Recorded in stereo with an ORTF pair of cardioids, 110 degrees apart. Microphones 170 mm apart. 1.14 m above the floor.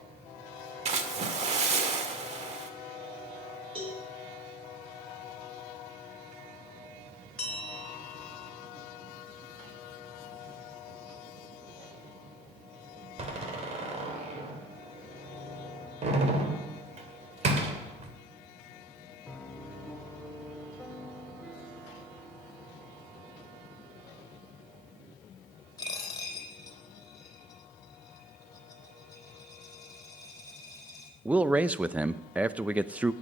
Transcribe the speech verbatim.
We'll race with him after we get through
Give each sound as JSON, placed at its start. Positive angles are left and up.
{"t": 0.8, "sound": "a splash", "azimuth_deg": -45, "distance_m": 1.7}
{"t": 3.8, "sound": "a cowbell", "azimuth_deg": -30, "distance_m": 9.0}
{"t": 7.4, "sound": "a bell", "azimuth_deg": 5, "distance_m": 5.0}
{"t": 13.2, "sound": "a door slam", "azimuth_deg": -40, "distance_m": 3.0}
{"t": 19.3, "sound": "a piano", "azimuth_deg": 0, "distance_m": 2.5}
{"t": 25.8, "sound": "a dropped coin", "azimuth_deg": 25, "distance_m": 3.5}
{"t": 31.2, "sound": "a man speaking", "azimuth_deg": -10, "distance_m": 0.6}